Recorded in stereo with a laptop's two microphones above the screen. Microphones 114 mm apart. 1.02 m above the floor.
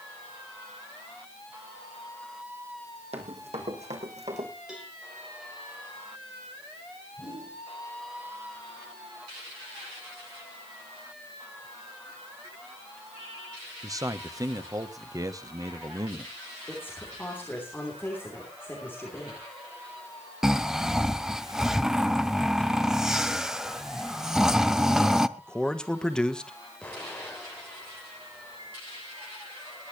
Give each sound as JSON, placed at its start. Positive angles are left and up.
{"t": 3.1, "sound": "running footsteps", "side_deg": -65, "distance_m": 3.0}
{"t": 4.7, "sound": "a cowbell", "side_deg": -5, "distance_m": 3.0}
{"t": 7.2, "sound": "a whoosh", "side_deg": 50, "distance_m": 5.5}
{"t": 13.8, "sound": "a man speaking", "side_deg": -30, "distance_m": 0.9}
{"t": 16.7, "sound": "a woman speaking", "side_deg": 15, "distance_m": 3.5}
{"t": 20.4, "sound": "snoring", "side_deg": -5, "distance_m": 0.7}
{"t": 25.4, "sound": "a man speaking", "side_deg": 5, "distance_m": 1.1}
{"t": 26.8, "sound": "an explosion", "side_deg": 10, "distance_m": 4.0}